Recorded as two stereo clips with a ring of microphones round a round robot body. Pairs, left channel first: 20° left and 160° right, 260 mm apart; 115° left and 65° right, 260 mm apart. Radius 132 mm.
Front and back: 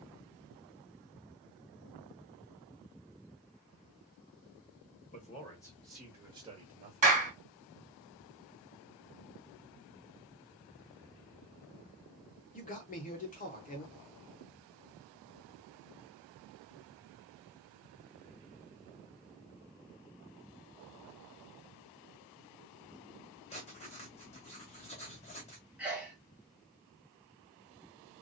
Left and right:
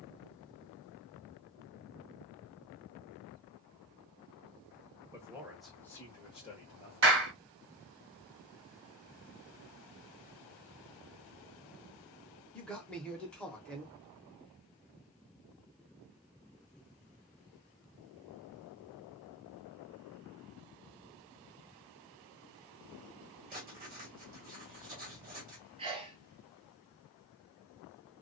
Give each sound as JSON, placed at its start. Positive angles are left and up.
{"t": 5.1, "sound": "a man speaking", "azimuth_deg": 0, "distance_m": 1.2}
{"t": 7.0, "sound": "a clap", "azimuth_deg": -100, "distance_m": 1.6}
{"t": 12.5, "sound": "a man speaking", "azimuth_deg": 30, "distance_m": 0.9}
{"t": 23.5, "sound": "writing", "azimuth_deg": -30, "distance_m": 1.6}
{"t": 25.8, "sound": "a sneeze", "azimuth_deg": -80, "distance_m": 0.9}